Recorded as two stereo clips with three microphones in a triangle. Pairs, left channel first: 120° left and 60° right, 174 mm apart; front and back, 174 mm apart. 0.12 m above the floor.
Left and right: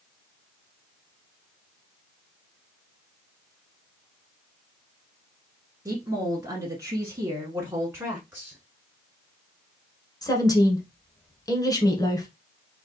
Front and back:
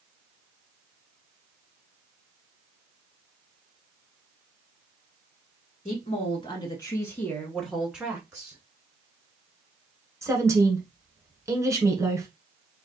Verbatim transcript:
Deep mold under the trees here would hold tracks. seventeen. English meatloaf.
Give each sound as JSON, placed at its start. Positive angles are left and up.
{"t": 5.8, "sound": "a woman speaking", "azimuth_deg": 0, "distance_m": 1.5}
{"t": 10.2, "sound": "a woman speaking", "azimuth_deg": 140, "distance_m": 1.2}